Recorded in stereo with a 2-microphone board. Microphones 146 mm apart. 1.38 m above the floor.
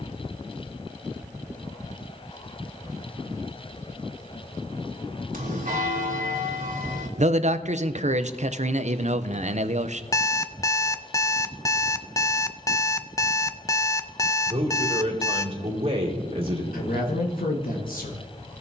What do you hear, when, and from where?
5.3 s a bell: 80° right, 3 m
7.2 s a man speaking: 55° right (ahead or behind), 0.6 m
10.1 s an alarm clock: 25° left (ahead or behind), 0.5 m
14.4 s a man speaking: 40° right (ahead or behind), 2.5 m
16.7 s a man speaking: 80° left, 1.4 m